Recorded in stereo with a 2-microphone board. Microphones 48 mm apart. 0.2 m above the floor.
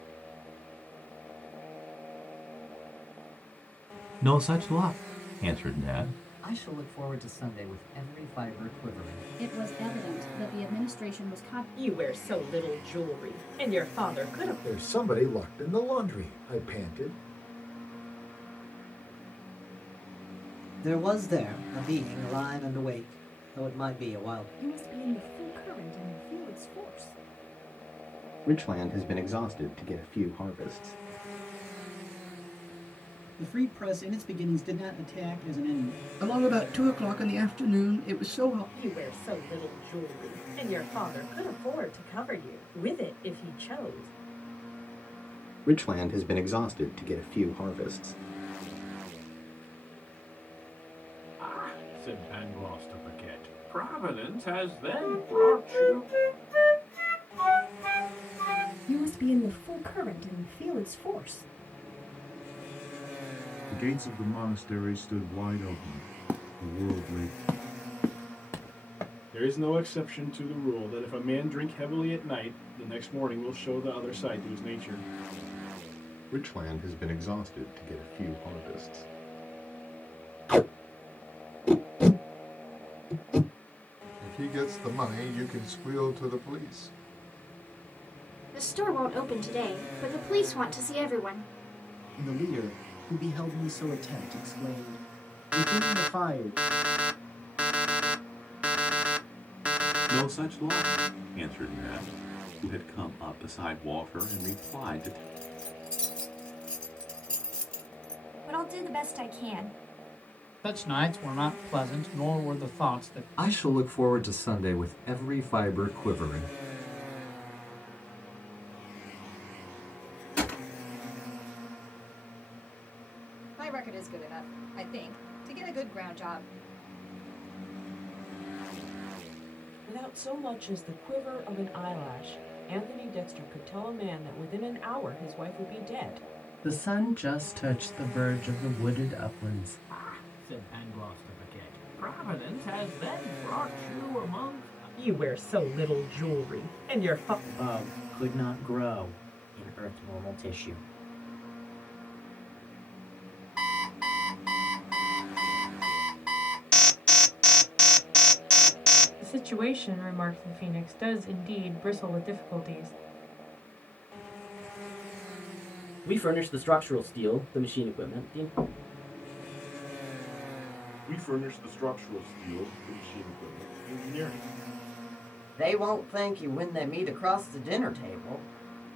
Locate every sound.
4.2 s a man speaking: 20° right (ahead or behind), 1.1 m
6.4 s a man speaking: 35° left (ahead or behind), 1.3 m
9.4 s a woman speaking: 5° left (ahead or behind), 2.5 m
11.8 s a woman speaking: 5° left (ahead or behind), 1.4 m
14.6 s a man speaking: 50° left (ahead or behind), 1.4 m
20.8 s a man speaking: centre (ahead or behind), 2 m
24.6 s a woman speaking: 50° left (ahead or behind), 1.7 m
28.5 s a man speaking: 20° left (ahead or behind), 1.5 m
33.4 s a man speaking: centre (ahead or behind), 2.5 m
36.2 s a man speaking: 5° right (ahead or behind), 1.9 m
38.7 s a woman speaking: 40° left (ahead or behind), 1.3 m
45.7 s a man speaking: 25° left (ahead or behind), 1.5 m
51.4 s a man speaking: 30° left (ahead or behind), 2 m
55.0 s a flute: 30° left (ahead or behind), 1.3 m
58.9 s a woman speaking: 35° left (ahead or behind), 3 m
63.7 s a man speaking: 35° left (ahead or behind), 2.5 m
66.3 s footsteps: 30° right (ahead or behind), 0.6 m; by 69.1 s 65° left (ahead or behind), 1.4 m
69.3 s a man speaking: 25° left (ahead or behind), 1.8 m
76.3 s a man speaking: 20° left (ahead or behind), 1.8 m
80.5 s tape being pulled: 25° left (ahead or behind), 2.5 m
84.2 s a man speaking: 10° right (ahead or behind), 1.8 m
88.5 s a woman speaking: 20° left (ahead or behind), 3 m
92.2 s a man speaking: 15° left (ahead or behind), 1.5 m
95.5 s an alarm clock: 25° right (ahead or behind), 0.6 m
100.1 s a man speaking: 5° left (ahead or behind), 2.5 m
104.2 s keys jangling: 20° left (ahead or behind), 1.2 m
108.5 s a woman speaking: 25° right (ahead or behind), 1.2 m
110.6 s a man speaking: 15° left (ahead or behind), 1.0 m
113.4 s a man speaking: 45° left (ahead or behind), 1.9 m
120.4 s a gunshot: 25° left (ahead or behind), 2.0 m
123.6 s a woman speaking: centre (ahead or behind), 1.6 m
129.9 s a woman speaking: 25° right (ahead or behind), 1.1 m
136.6 s a woman speaking: 35° left (ahead or behind), 3 m
139.9 s a man speaking: 30° left (ahead or behind), 2.0 m
145.0 s a woman speaking: 25° right (ahead or behind), 1.1 m
147.4 s a man speaking: 30° left (ahead or behind), 2 m
153.6 s an alarm clock: 15° right (ahead or behind), 1.3 m
156.7 s an alarm: 20° left (ahead or behind), 0.6 m
159.2 s a woman speaking: 20° right (ahead or behind), 1.0 m
166.1 s a man speaking: 30° left (ahead or behind), 1.5 m
168.6 s knocking: 10° left (ahead or behind), 1.1 m
171.1 s a man speaking: 35° left (ahead or behind), 2 m
175.6 s a woman speaking: 10° right (ahead or behind), 1.3 m